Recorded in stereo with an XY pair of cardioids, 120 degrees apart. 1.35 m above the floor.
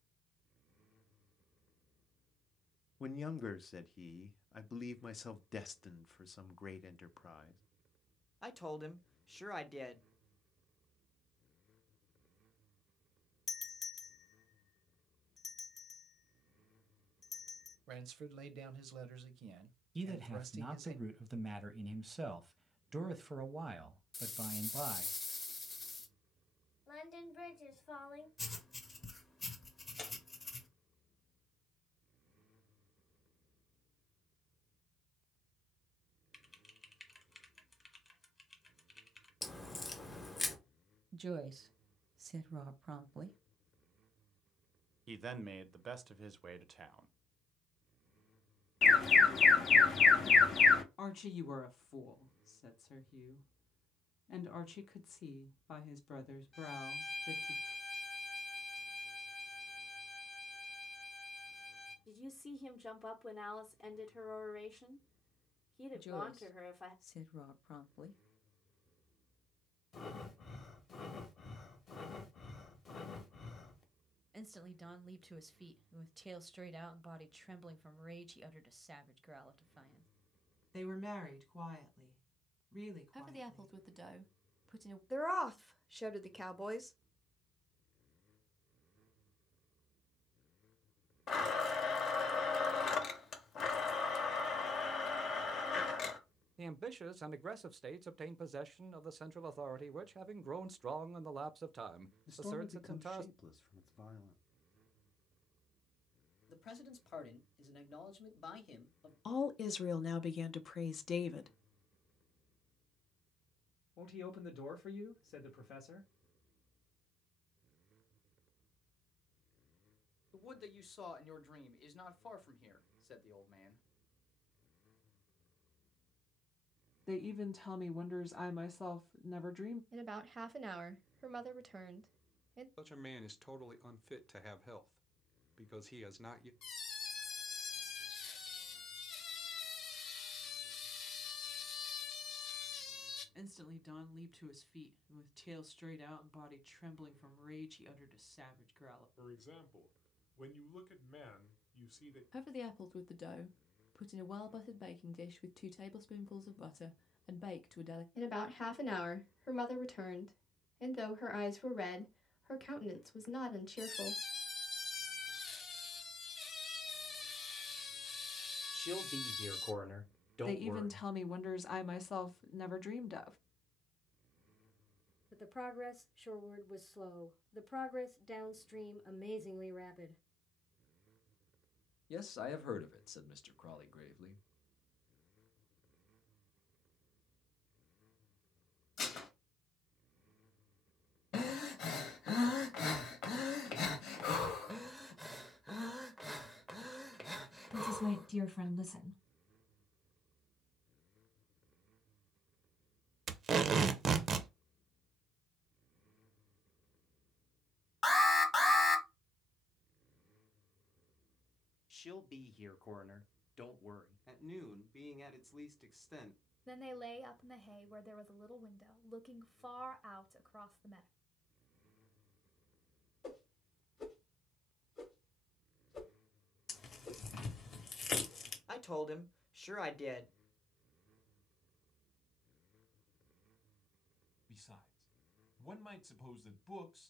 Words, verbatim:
"When younger," said he, "I believed myself destined for some great enterprise." I told him, sure I did. Ransford laid down his letters again. He that hath not the root of the matter in himself dureth for a while, but by and by. London Bridge is falling. Joyce, said Rob promptly. He then made the best of his way to town. Archie, you are a fool, said Sir Hugh. And Archie could see by his brother's brow that he... Did you see him jump up when Alice ended her oration? He'd have Joyce, gone to her if I... said Rob promptly. Instantly, Don leaped to his feet, and with tail straight out and body trembling from rage, he uttered a savage growl of defiance. They were married quietly. Really quietly. Cover the apples with the dough. Put in a... They're off, shouted the cowboys. The ambitious and aggressive states obtain possession of the central authority, which, having grown strong in the lapse of time, the storm asserts its entire... shapeless from its violence. The president's pardon is an acknowledgement by him of... All Israel now began to praise David. Won't he open the door for you? Said the professor. The wood that you saw in your dream is not far from here, said the old man. They even tell me wonders I myself never dreamed. In about half an hour, her mother returned. And such a man is totally unfit to have health, because he has not yet... Instantly, Don leaped to his feet, and with tail straight out and body trembling from rage, he uttered a savage growl. For example, when you look at man, you see that... Cover the apples with the dough. Put in a well-buttered baking dish with two tablespoonfuls of butter and bake to a delicate... In about half an hour, her mother returned, and though her eyes were red, her countenance was not uncheerful. She'll be here, coroner. Don't worry. They even tell me wonders I myself never dreamed of. But the progress shoreward was slow. The progress downstream amazingly rapid. Yes, I have heard of it, said Mister Crawley gravely. Princess, my dear friend, listen. She'll be here, coroner. Don't worry. At noon, being at its least extent. Then they lay up in the hay where there was a little window, looking far out across the meadow. I told him. Sure I did. Besides, one might suppose that books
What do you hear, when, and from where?
3.0 s a man speaking: 35° left, 0.6 m
8.4 s a man speaking: 10° left, 0.6 m
13.5 s a doorbell: 35° left, 0.7 m
17.9 s a man speaking: 65° right, 0.7 m
19.9 s a man speaking: 20° right, 0.7 m
24.1 s a rattle: 25° left, 1.1 m
26.9 s singing: 45° left, 1.0 m
28.4 s writing: 25° left, 1.0 m
30.0 s tearing paper: 25° left, 1.1 m
36.3 s typing on a keyboard: 15° left, 1.2 m
39.4 s a crack: 20° left, 0.9 m
41.1 s a woman speaking: 40° right, 0.7 m
45.1 s a man speaking: 35° right, 0.6 m
48.8 s an alarm: 50° left, 0.7 m
51.0 s a woman speaking: 50° left, 0.7 m
56.5 s a violin: 25° left, 1.0 m
62.1 s a woman speaking: 30° left, 0.8 m
65.9 s a woman speaking: 65° left, 0.5 m
69.9 s breathing: 40° left, 0.9 m
74.3 s a woman speaking: 10° right, 0.7 m
80.7 s a woman speaking: 10° left, 1.1 m
83.1 s a woman speaking: 10° right, 0.8 m
85.1 s a woman speaking: straight ahead, 0.7 m
91.3 s a blender: 55° left, 0.9 m
96.6 s a man speaking: 35° right, 0.5 m
102.3 s a man speaking: 30° left, 0.6 m
106.5 s a man speaking: 50° left, 1.0 m
109.2 s a woman speaking: 45° left, 0.6 m
114.0 s a man speaking: 65° left, 0.8 m
120.3 s a man speaking: 45° left, 0.9 m
127.1 s a woman speaking: 20° left, 0.5 m
129.9 s a woman speaking: 25° right, 0.7 m
132.8 s a man speaking: 5° left, 0.6 m
136.6 s a squeak: 60° left, 0.9 m
143.3 s a woman speaking: 5° left, 0.9 m
149.2 s a man speaking: 35° left, 1.0 m
152.3 s a woman speaking: 35° left, 0.5 m
158.2 s a woman speaking: 30° left, 1.1 m
163.8 s a squeak: 45° left, 1.0 m
168.7 s a man speaking: 25° left, 0.9 m
170.4 s a woman speaking: 45° left, 0.6 m
175.3 s a woman speaking: 15° left, 0.7 m
182.1 s a man speaking: 65° left, 0.7 m
189.0 s dishes clattering: 55° left, 1.0 m
191.3 s breathing: 70° left, 1.0 m
194.7 s breathing: straight ahead, 0.7 m
197.7 s a woman speaking: 15° left, 1.2 m
203.3 s tape being pulled: 45° right, 0.6 m
208.0 s an alarm: 15° left, 1.1 m
211.9 s a man speaking: 40° left, 0.8 m
214.3 s a man speaking: 5° left, 1.0 m
216.7 s a woman speaking: 5° right, 0.7 m
223.2 s a whoosh: 35° left, 1.0 m
226.7 s tearing paper: 40° left, 1.0 m
228.7 s a man speaking: 20° left, 0.9 m
234.5 s a man speaking: 15° left, 1.1 m